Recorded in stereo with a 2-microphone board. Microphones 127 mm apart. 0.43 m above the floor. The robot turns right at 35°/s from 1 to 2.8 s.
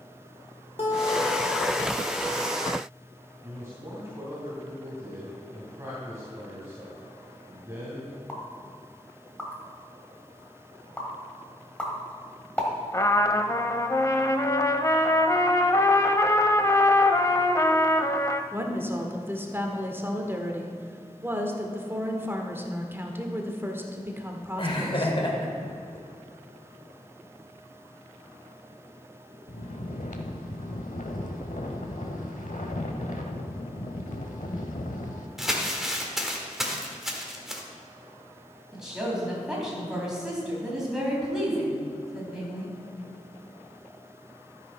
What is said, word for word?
You must watch what other people did and practice by yourself. Then one result of this family solidarity was that the foreign farmers in our county were the first to become prosperous. It shows an affection for her sister that is very pleasing, said Bingley.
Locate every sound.
0.8 s a guitar: 85° left, 1.4 m; by 1.9 s 120° left, 1.4 m
3.4 s a man speaking: 20° right (ahead or behind), 3.5 m
8.3 s a pop: 10° left (ahead or behind), 1.5 m
12.9 s a trumpet: 25° left (ahead or behind), 0.5 m
18.5 s a woman speaking: 20° right (ahead or behind), 1.0 m
24.6 s laughter: 45° left (ahead or behind), 2.0 m
29.5 s snoring: 80° left, 0.8 m
35.4 s crumpling: 5° right (ahead or behind), 1.3 m
38.7 s a woman speaking: 5° right (ahead or behind), 3.5 m